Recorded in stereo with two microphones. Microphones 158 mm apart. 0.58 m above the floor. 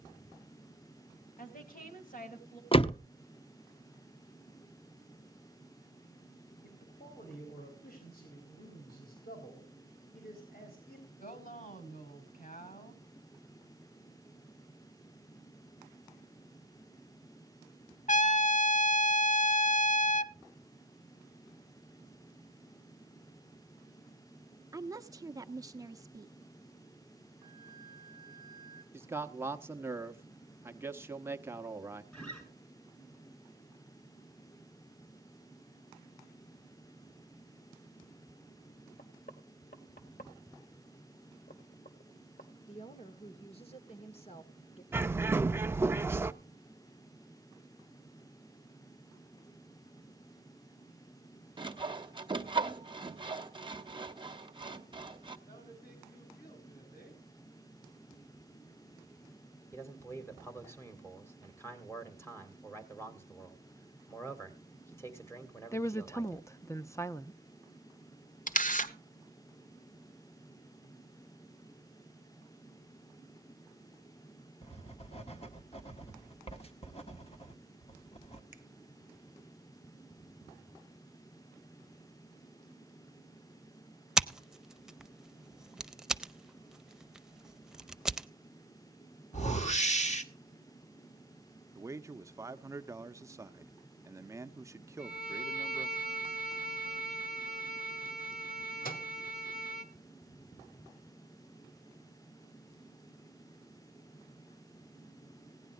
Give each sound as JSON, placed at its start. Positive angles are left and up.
{"t": 1.4, "sound": "a woman speaking", "side_deg": 65, "distance_m": 3.0}
{"t": 2.7, "sound": "a door slam", "side_deg": 35, "distance_m": 0.6}
{"t": 6.6, "sound": "a man speaking", "side_deg": 70, "distance_m": 4.0}
{"t": 11.2, "sound": "a woman speaking", "side_deg": 65, "distance_m": 3.0}
{"t": 18.1, "sound": "a trumpet", "side_deg": 55, "distance_m": 0.6}
{"t": 24.7, "sound": "a woman speaking", "side_deg": -20, "distance_m": 0.9}
{"t": 27.4, "sound": "a flute", "side_deg": 70, "distance_m": 3.5}
{"t": 28.9, "sound": "a man speaking", "side_deg": -15, "distance_m": 1.0}
{"t": 32.1, "sound": "a guitar", "side_deg": 10, "distance_m": 4.0}
{"t": 39.0, "sound": "knocking", "side_deg": 75, "distance_m": 1.5}
{"t": 42.7, "sound": "a woman speaking", "side_deg": 40, "distance_m": 1.6}
{"t": 44.9, "sound": "a bird", "side_deg": -15, "distance_m": 0.6}
{"t": 51.6, "sound": "sawing", "side_deg": -30, "distance_m": 0.9}
{"t": 55.5, "sound": "a woman speaking", "side_deg": 80, "distance_m": 4.5}
{"t": 59.7, "sound": "a man speaking", "side_deg": 15, "distance_m": 2.5}
{"t": 65.7, "sound": "a woman speaking", "side_deg": 20, "distance_m": 0.6}
{"t": 68.5, "sound": "a camera shutter", "side_deg": 60, "distance_m": 1.2}
{"t": 74.6, "sound": "writing", "side_deg": 40, "distance_m": 1.4}
{"t": 78.5, "sound": "a finger snap", "side_deg": 50, "distance_m": 1.5}
{"t": 84.2, "sound": "scissors", "side_deg": -5, "distance_m": 0.5}
{"t": 89.3, "sound": "a whoosh", "side_deg": 50, "distance_m": 1.6}
{"t": 91.8, "sound": "a man speaking", "side_deg": -20, "distance_m": 0.6}
{"t": 95.0, "sound": "a violin", "side_deg": 60, "distance_m": 2.5}
{"t": 98.8, "sound": "a microwave", "side_deg": 70, "distance_m": 1.5}